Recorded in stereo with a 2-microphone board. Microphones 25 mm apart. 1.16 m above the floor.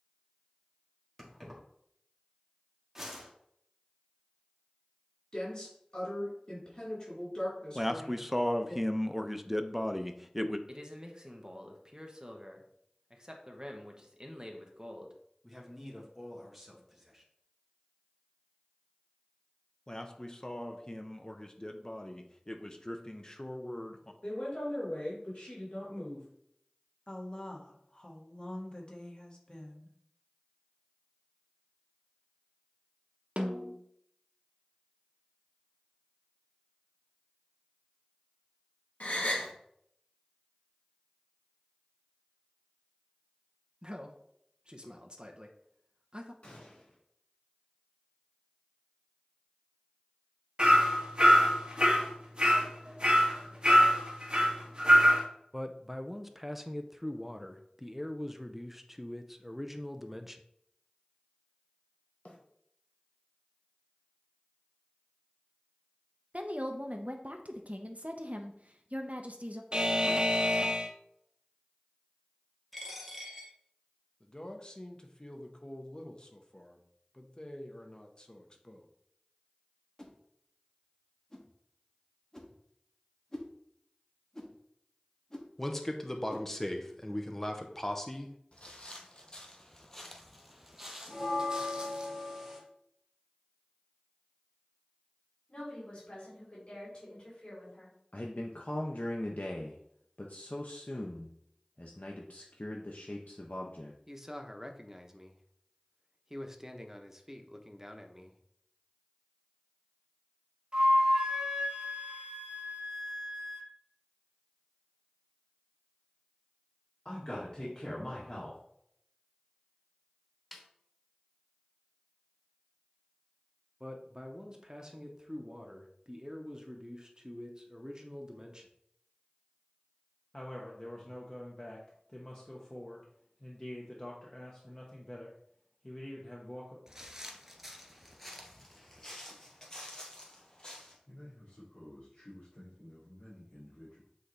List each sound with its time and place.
1.2 s keys jangling: 5° left (ahead or behind), 1.6 m
3.0 s a whoosh: 15° right (ahead or behind), 1.3 m
5.3 s a woman speaking: 35° left (ahead or behind), 4 m
7.8 s a man speaking: 5° right (ahead or behind), 0.5 m
10.7 s a man speaking: 30° right (ahead or behind), 1.1 m
15.4 s a man speaking: 5° right (ahead or behind), 1.6 m
19.9 s a man speaking: 30° left (ahead or behind), 0.7 m
24.2 s a woman speaking: 70° left (ahead or behind), 4 m
27.1 s a woman speaking: 35° left (ahead or behind), 1.4 m
33.4 s a snare drum: 50° right (ahead or behind), 0.7 m
39.0 s a gasp: 60° left (ahead or behind), 1.3 m
43.8 s a man speaking: 35° right (ahead or behind), 0.8 m
46.4 s a gunshot: 55° left (ahead or behind), 3.5 m
50.6 s hammering: 40° right (ahead or behind), 1.7 m
55.5 s a man speaking: 10° right (ahead or behind), 0.5 m
62.2 s a bird: 75° left (ahead or behind), 1.4 m
66.3 s a woman speaking: 65° right (ahead or behind), 0.6 m
69.7 s a buzzer: 30° right (ahead or behind), 0.6 m
72.7 s a dropped coin: 5° right (ahead or behind), 2.0 m
74.2 s a man speaking: 35° left (ahead or behind), 0.9 m
80.0 s a whoosh: 20° left (ahead or behind), 1.1 m
85.6 s a man speaking: 10° left (ahead or behind), 0.8 m
88.5 s footsteps: 45° left (ahead or behind), 1.6 m; by 92.1 s 35° right (ahead or behind), 1.8 m
91.1 s a bell: centre (ahead or behind), 2 m
95.5 s a woman speaking: 45° left (ahead or behind), 3.5 m
98.1 s a man speaking: 70° left (ahead or behind), 0.7 m
104.1 s a man speaking: 15° right (ahead or behind), 0.8 m
110.7 s a flute: 40° right (ahead or behind), 1.3 m
117.0 s a man speaking: 40° left (ahead or behind), 1.9 m
120.5 s a snare drum: 10° left (ahead or behind), 1.2 m
123.8 s a man speaking: 25° right (ahead or behind), 0.8 m
130.3 s a man speaking: 35° left (ahead or behind), 1.0 m
136.9 s footsteps: 25° right (ahead or behind), 1.2 m; by 141.0 s 30° left (ahead or behind), 2.5 m
141.1 s a man speaking: 75° left (ahead or behind), 3 m